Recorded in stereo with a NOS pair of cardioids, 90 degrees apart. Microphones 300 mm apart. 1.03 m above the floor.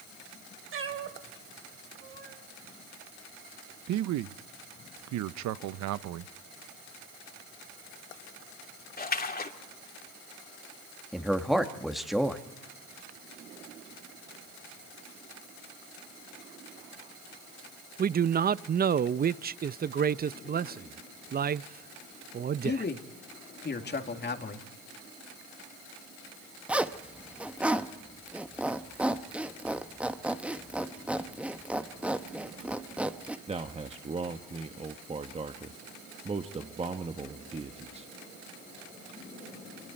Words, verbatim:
Pee-wee, Peter chuckled happily. In her heart was joy. We do not know which is the greatest blessing, life or death. Pee-wee, Peter chuckled happily. Thou hast wronged me, O far darker, most abominable of deities.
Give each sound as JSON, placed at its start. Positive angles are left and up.
{"t": 0.7, "sound": "a cat meowing", "azimuth_deg": -45, "distance_m": 1.8}
{"t": 3.9, "sound": "a man speaking", "azimuth_deg": -70, "distance_m": 0.7}
{"t": 9.0, "sound": "a splash", "azimuth_deg": 30, "distance_m": 3.0}
{"t": 11.1, "sound": "a man speaking", "azimuth_deg": 0, "distance_m": 1.9}
{"t": 18.0, "sound": "a man speaking", "azimuth_deg": -30, "distance_m": 0.6}
{"t": 22.6, "sound": "a man speaking", "azimuth_deg": 35, "distance_m": 2.5}
{"t": 26.7, "sound": "a zipper", "azimuth_deg": -5, "distance_m": 1.0}
{"t": 33.5, "sound": "a man speaking", "azimuth_deg": -20, "distance_m": 1.1}